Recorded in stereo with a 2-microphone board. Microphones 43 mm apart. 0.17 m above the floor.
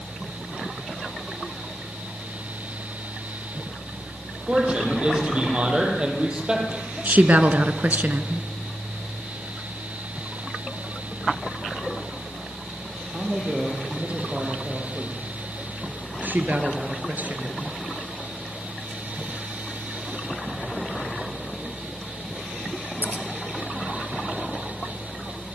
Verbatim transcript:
Fortune is to be honored and respected. She babbled out a question at me. She babbled out a question at me.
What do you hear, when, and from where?
4.5 s a man speaking: 30° right (ahead or behind), 8.5 m; by 6.9 s 20° right (ahead or behind), 6 m
7.0 s a woman speaking: 45° right (ahead or behind), 2 m
13.1 s a man speaking: 30° right (ahead or behind), 5.5 m
16.2 s a woman speaking: 50° right (ahead or behind), 3.5 m
23.0 s scissors: 75° left (ahead or behind), 2 m